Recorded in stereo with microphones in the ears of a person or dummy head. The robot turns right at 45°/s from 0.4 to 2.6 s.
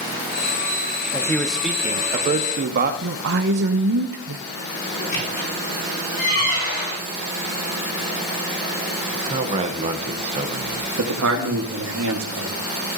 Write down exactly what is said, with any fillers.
As he was speaking, a bird flew by. Your eyes are new to me. How red Marcus told me. But the card moved and her hands fell.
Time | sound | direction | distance
1.1 | a man speaking | 160° left | 1.0 m
3.0 | a woman speaking | 55° right (ahead or behind) | 0.6 m
4.9 | a squeak | 50° left (ahead or behind) | 5 m
9.1 | a man speaking | 30° right (ahead or behind) | 0.9 m
11.0 | a man speaking | 80° right | 1.5 m